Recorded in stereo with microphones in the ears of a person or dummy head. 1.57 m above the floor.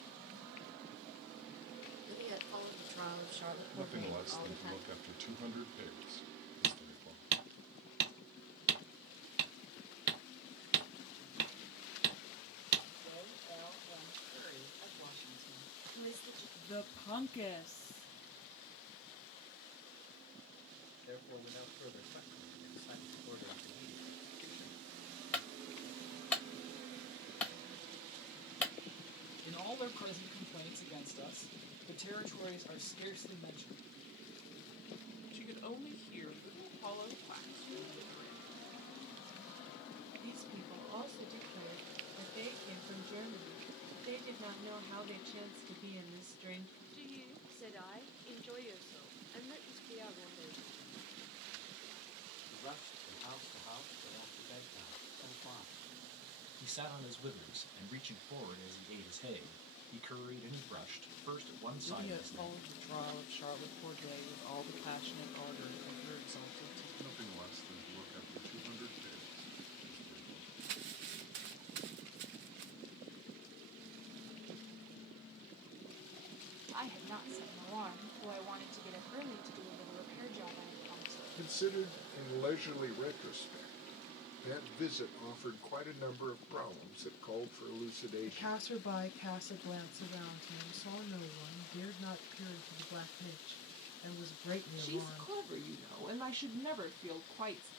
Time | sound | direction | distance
2.1 | a woman speaking | 65° right (ahead or behind) | 1.1 m
3.7 | a man speaking | 40° right (ahead or behind) | 0.8 m
6.6 | hammering | 55° right (ahead or behind) | 0.8 m
13.0 | a woman speaking | 20° left (ahead or behind) | 1.6 m
16.6 | a woman speaking | 25° left (ahead or behind) | 0.5 m
21.1 | a man speaking | 50° left (ahead or behind) | 1.2 m
25.3 | a clunk | 15° left (ahead or behind) | 1.1 m
29.4 | a man speaking | 20° left (ahead or behind) | 1.2 m
35.3 | a woman speaking | 45° left (ahead or behind) | 0.8 m
40.2 | a woman speaking | 25° right (ahead or behind) | 1.2 m
46.9 | a woman speaking | centre (ahead or behind) | 0.6 m
52.5 | a man speaking | 20° left (ahead or behind) | 1.1 m
56.6 | a man speaking | 30° right (ahead or behind) | 1.3 m
61.9 | a woman speaking | 30° left (ahead or behind) | 0.5 m
67.0 | a man speaking | 10° right (ahead or behind) | 1.9 m
70.6 | crumpling | 45° right (ahead or behind) | 0.5 m
76.7 | a woman speaking | 15° right (ahead or behind) | 0.8 m
81.4 | a man speaking | 40° left (ahead or behind) | 1.2 m
88.3 | a woman speaking | 70° left (ahead or behind) | 1.0 m
94.8 | a woman speaking | 20° right (ahead or behind) | 1.5 m